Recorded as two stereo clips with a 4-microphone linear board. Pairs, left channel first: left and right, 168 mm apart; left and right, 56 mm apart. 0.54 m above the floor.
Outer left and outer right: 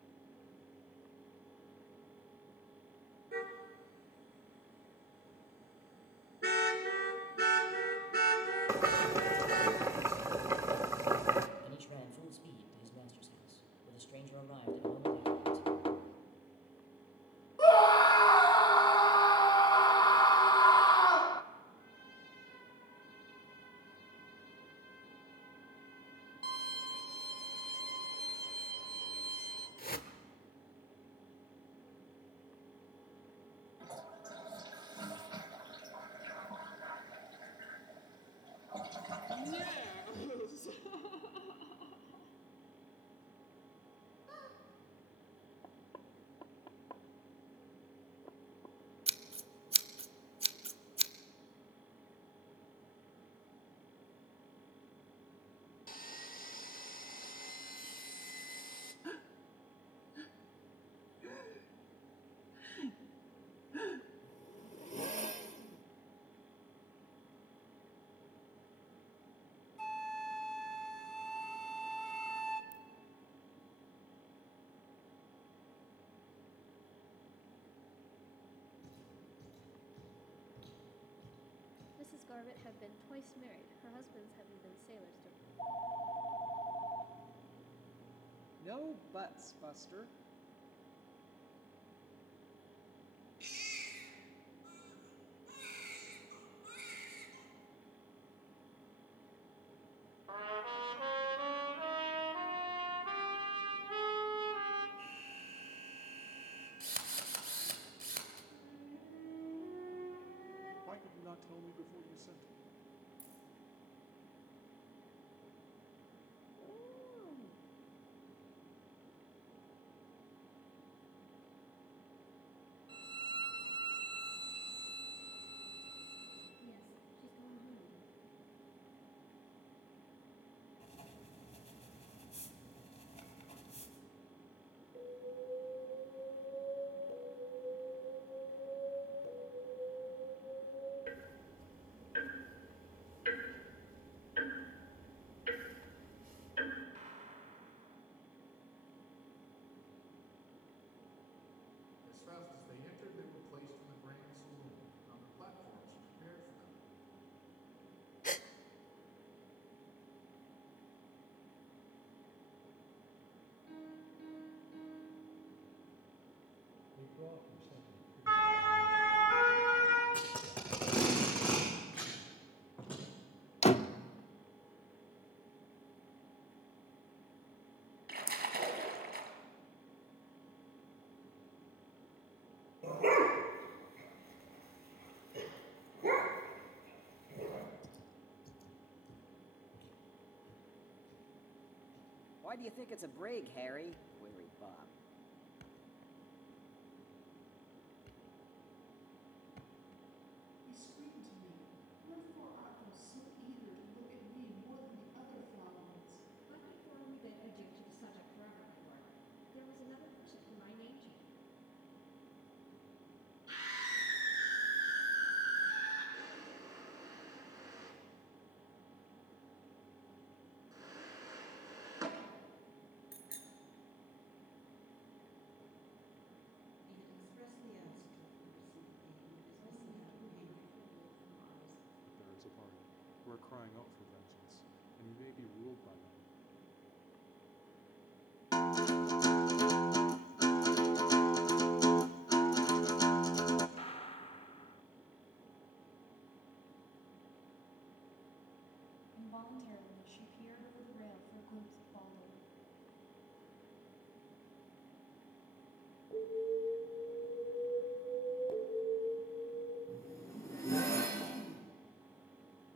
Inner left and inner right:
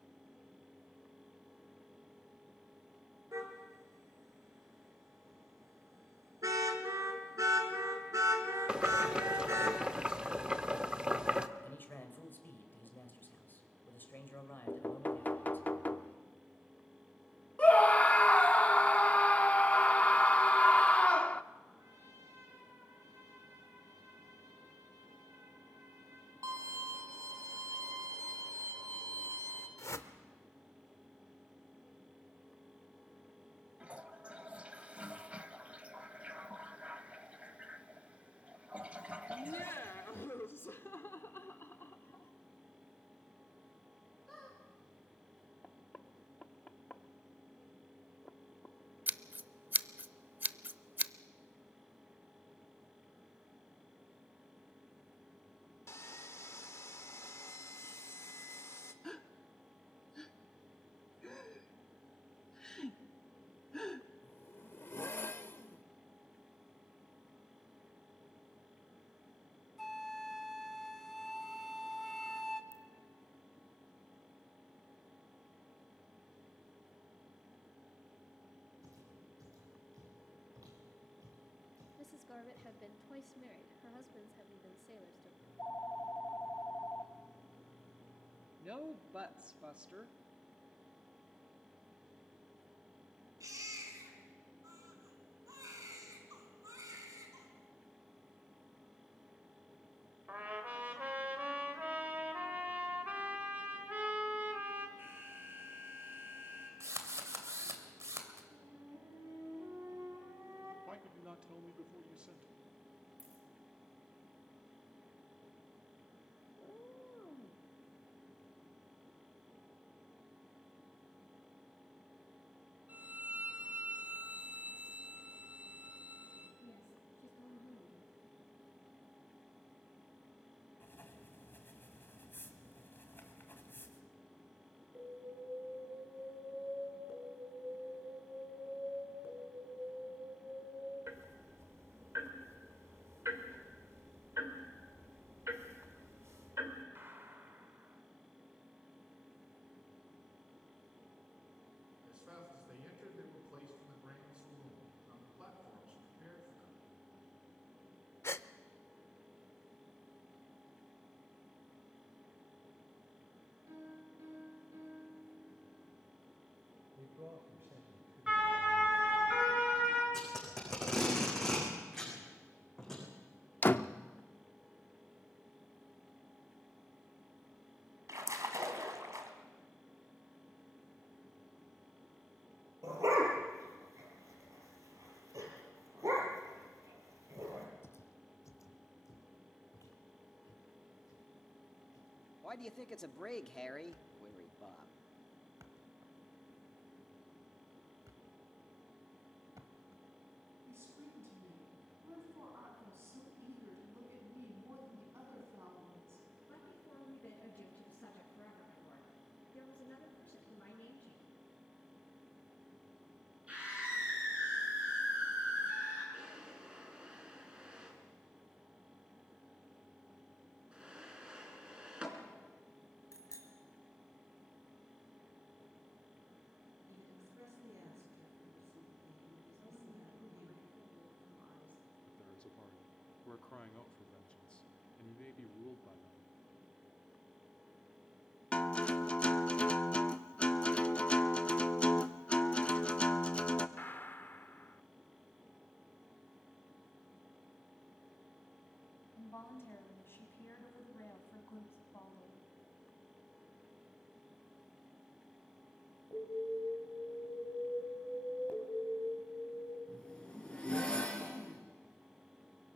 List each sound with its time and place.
3.3 s a car horn: 65° right (ahead or behind), 4 m; by 9.7 s 60° right (ahead or behind), 3 m
8.7 s boiling: 20° right (ahead or behind), 1.0 m
11.6 s a man speaking: 40° left (ahead or behind), 2.5 m
14.7 s knocking: 30° left (ahead or behind), 0.8 m
17.6 s a scream: 25° left (ahead or behind), 0.8 m
21.8 s a trumpet: 75° right (ahead or behind), 7.5 m
26.4 s a violin: 75° right (ahead or behind), 3 m
29.8 s a whoosh: 60° left (ahead or behind), 1.2 m
33.8 s a toilet flushing: 25° right (ahead or behind), 0.8 m
39.3 s laughter: 45° left (ahead or behind), 1.0 m
44.3 s a squeak: centre (ahead or behind), 9 m
45.6 s knocking: 30° left (ahead or behind), 0.8 m
49.1 s scissors: 35° right (ahead or behind), 0.6 m
55.9 s sawing: 60° left (ahead or behind), 1.1 m
59.0 s a gasp: 10° left (ahead or behind), 0.8 m
64.2 s a zipper: 45° left (ahead or behind), 0.9 m
69.8 s a flute: 5° left (ahead or behind), 1.5 m
72.7 s a ringtone: 40° right (ahead or behind), 1.7 m
78.8 s footsteps: 85° right, 5 m; by 82.9 s 60° right (ahead or behind), 3.5 m
82.0 s a woman speaking: 5° left (ahead or behind), 1.0 m
85.4 s a phone ringing: 40° left (ahead or behind), 1.8 m
88.6 s a woman speaking: 20° right (ahead or behind), 1.0 m
93.4 s a baby crying: 80° right, 3.5 m
100.3 s a trumpet: 30° right (ahead or behind), 2.5 m
105.0 s an alarm: 40° right (ahead or behind), 5 m
106.8 s a drill: 60° right (ahead or behind), 2.5 m
108.5 s a flute: 65° right (ahead or behind), 4.5 m
110.9 s a man speaking: 20° right (ahead or behind), 1.1 m
113.2 s a dropped coin: 25° right (ahead or behind), 4 m
116.6 s a cat meowing: 20° left (ahead or behind), 2.5 m
122.9 s a violin: 30° right (ahead or behind), 2 m
126.6 s a woman speaking: 55° left (ahead or behind), 7.5 m
130.8 s writing: 40° left (ahead or behind), 1.9 m
134.9 s an alarm: 45° right (ahead or behind), 4.5 m
141.1 s ticking: 55° right (ahead or behind), 2.5 m
146.9 s a gunshot: 45° right (ahead or behind), 1.8 m
152.1 s a man speaking: 20° right (ahead or behind), 8 m
158.2 s a gasp: 50° left (ahead or behind), 0.6 m
163.7 s a piano: 80° right, 9 m
167.0 s a man speaking: 45° right (ahead or behind), 3 m
168.3 s a siren: 20° right (ahead or behind), 10 m
170.1 s tape being pulled: 10° left (ahead or behind), 9 m
173.6 s a door slam: 40° left (ahead or behind), 0.7 m
178.1 s a splash: 70° right (ahead or behind), 2.5 m
182.8 s a dog barking: 70° right (ahead or behind), 4.5 m
187.8 s footsteps: 50° left (ahead or behind), 1.0 m; by 192.2 s 75° left (ahead or behind), 4 m
192.4 s a man speaking: 10° left (ahead or behind), 0.8 m
193.9 s a thud: 75° right (ahead or behind), 1.5 m
200.7 s a woman speaking: 50° right (ahead or behind), 6 m
206.5 s a woman speaking: 30° left (ahead or behind), 6 m
213.5 s a scream: 20° right (ahead or behind), 6.5 m
216.1 s a drawer: 20° right (ahead or behind), 3.5 m
223.1 s a bicycle bell: 75° left (ahead or behind), 3 m
226.9 s a woman speaking: 60° right (ahead or behind), 9.5 m
229.6 s a woman speaking: 30° right (ahead or behind), 5.5 m
232.1 s a man speaking: 20° left (ahead or behind), 1.1 m
238.5 s a guitar: 25° left (ahead or behind), 0.8 m
243.8 s a gunshot: 35° left (ahead or behind), 0.6 m
249.2 s a woman speaking: 45° left (ahead or behind), 4 m
256.1 s an alarm: 30° left (ahead or behind), 4 m
259.9 s a zipper: 20° left (ahead or behind), 5.5 m